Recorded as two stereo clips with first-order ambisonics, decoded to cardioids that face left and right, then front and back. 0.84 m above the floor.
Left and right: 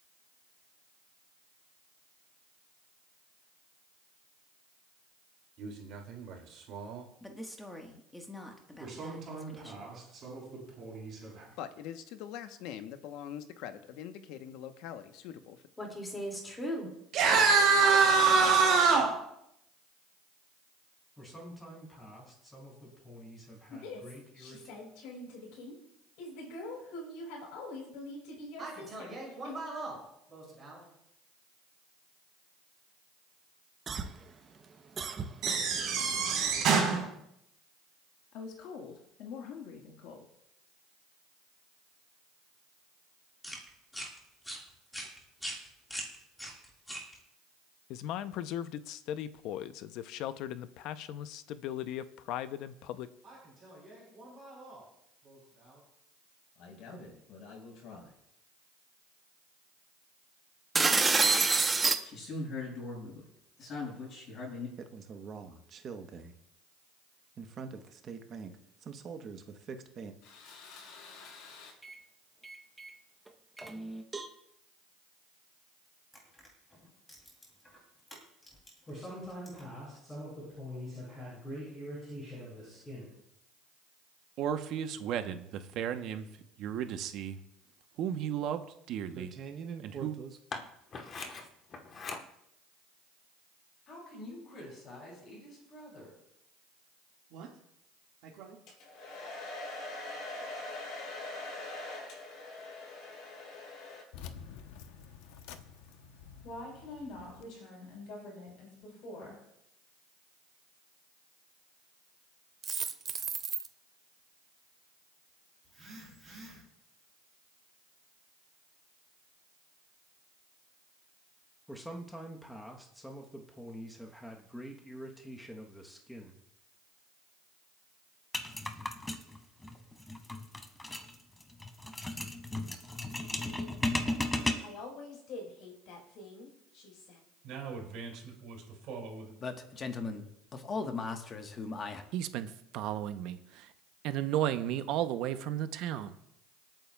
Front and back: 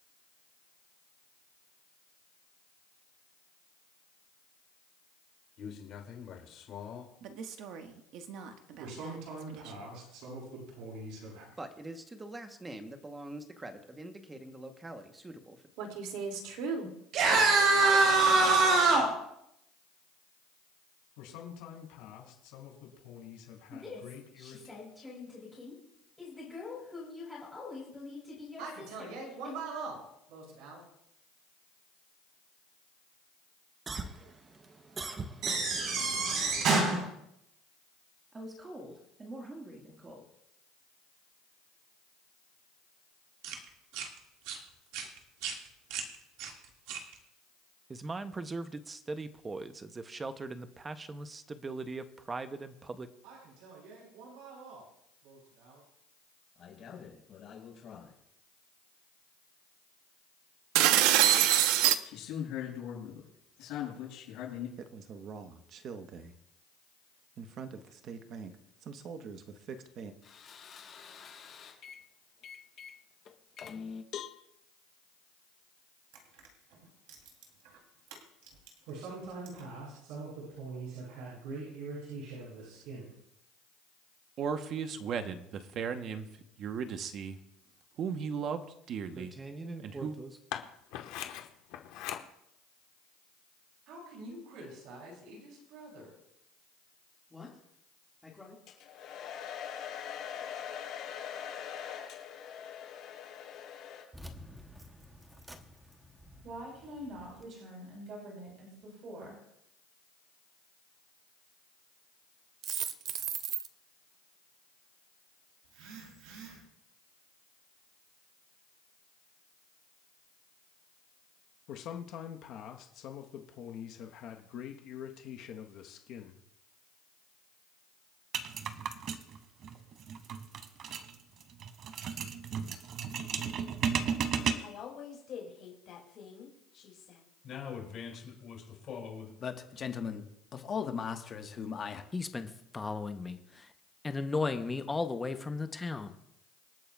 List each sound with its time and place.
5.6 s a man speaking: 50° right, 3 m
7.2 s a woman speaking: 175° left, 1.2 m
8.8 s a man speaking: 155° right, 7.5 m
11.6 s a man speaking: 105° left, 0.9 m
15.8 s a woman speaking: 170° left, 2.5 m
17.1 s a scream: 135° right, 4 m
21.2 s a man speaking: 10° left, 6 m
23.7 s a woman speaking: 85° left, 4 m
28.6 s a man speaking: 160° right, 5 m
33.9 s a cough: 135° right, 0.6 m
35.4 s a door slam: 135° right, 4.5 m
38.3 s a woman speaking: 110° left, 1.5 m
43.4 s chewing: 175° left, 1.8 m
47.9 s a man speaking: 110° left, 0.6 m
53.2 s a man speaking: 165° right, 6.5 m
56.5 s a man speaking: 55° left, 5 m
60.8 s dishes clattering: 170° right, 0.6 m
62.0 s a man speaking: 30° left, 7 m
64.8 s a man speaking: 140° right, 0.9 m
70.2 s sawing: 65° left, 4.5 m
71.8 s a microwave: 10° right, 0.7 m
74.1 s a cowbell: 20° right, 0.8 m
76.1 s crushing: 170° left, 3 m
78.9 s a man speaking: 170° left, 8.5 m
84.4 s a man speaking: 130° right, 0.9 m
89.2 s a man speaking: 120° right, 0.7 m
90.5 s scissors: 25° left, 1.2 m
93.9 s a woman speaking: 150° left, 5.5 m
97.3 s a man speaking: 85° right, 1.5 m
98.7 s a hair dryer: 45° left, 5.5 m
104.1 s keys jangling: 100° left, 0.9 m
106.4 s a woman speaking: 130° left, 6 m
112.6 s a dropped coin: 150° right, 0.7 m
115.6 s a phone buzzing: 175° right, 5 m
121.7 s a man speaking: straight ahead, 0.9 m
128.3 s a rattle: 165° left, 0.8 m
134.6 s a woman speaking: 55° left, 5.5 m
137.4 s a man speaking: 55° right, 4.5 m
139.4 s a man speaking: 45° left, 1.0 m
142.1 s a man speaking: 80° right, 0.7 m